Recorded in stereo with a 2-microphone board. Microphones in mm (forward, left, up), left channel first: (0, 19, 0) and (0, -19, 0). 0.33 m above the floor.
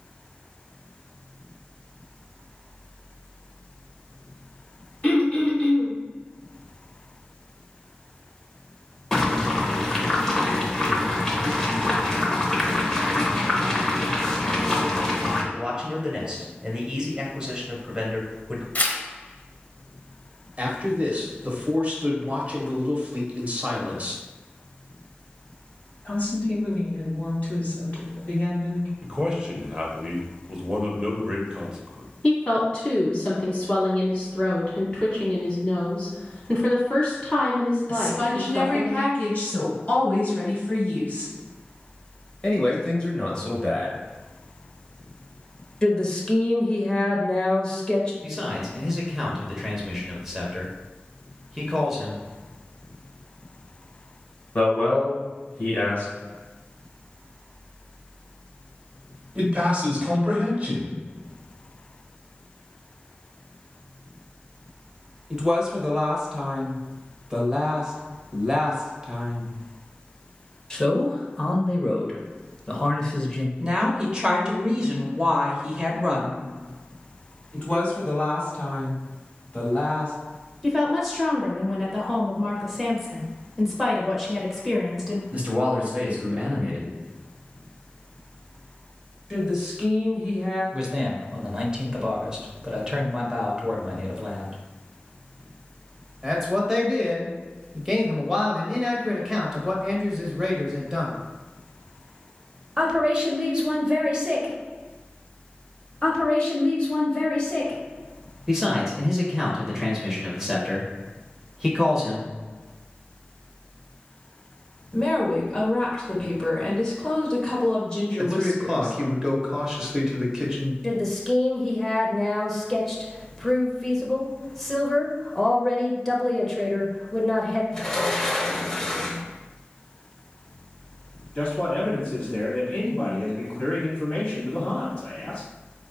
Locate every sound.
5.0 s throat clearing: 30° left (ahead or behind), 2 m
9.1 s boiling: 10° left (ahead or behind), 0.9 m
15.5 s a man speaking: 20° right (ahead or behind), 1.2 m
18.8 s tearing paper: 40° left (ahead or behind), 0.8 m
20.6 s a man speaking: 35° right (ahead or behind), 1.0 m
26.1 s a woman speaking: 35° left (ahead or behind), 2 m
29.0 s a man speaking: 20° right (ahead or behind), 0.9 m
32.2 s a woman speaking: 25° left (ahead or behind), 2 m
37.9 s a woman speaking: 40° left (ahead or behind), 2 m
42.4 s a man speaking: 20° left (ahead or behind), 1.2 m
45.8 s a woman speaking: 20° left (ahead or behind), 0.9 m
48.2 s a man speaking: 10° right (ahead or behind), 0.9 m
54.5 s a man speaking: 40° left (ahead or behind), 2.0 m
59.4 s a man speaking: 25° right (ahead or behind), 1.8 m
65.3 s a woman speaking: 15° right (ahead or behind), 0.9 m
70.7 s a man speaking: 20° left (ahead or behind), 0.9 m
73.6 s a woman speaking: 20° right (ahead or behind), 0.9 m
77.5 s a woman speaking: 25° left (ahead or behind), 1.8 m
80.6 s a woman speaking: centre (ahead or behind), 0.9 m
85.3 s a man speaking: 30° right (ahead or behind), 1.2 m
89.3 s a woman speaking: 10° right (ahead or behind), 1.5 m
90.7 s a man speaking: 20° right (ahead or behind), 0.8 m
96.2 s a man speaking: 5° right (ahead or behind), 1.2 m
102.8 s a woman speaking: 20° right (ahead or behind), 0.9 m
106.0 s a woman speaking: 30° left (ahead or behind), 1.1 m
108.5 s a man speaking: 10° right (ahead or behind), 1.0 m
114.9 s a woman speaking: 20° left (ahead or behind), 0.9 m
118.2 s a man speaking: 15° right (ahead or behind), 1.1 m
120.8 s a woman speaking: 5° left (ahead or behind), 0.9 m
127.7 s a sliding door: 15° left (ahead or behind), 0.7 m
131.3 s a man speaking: 20° left (ahead or behind), 2 m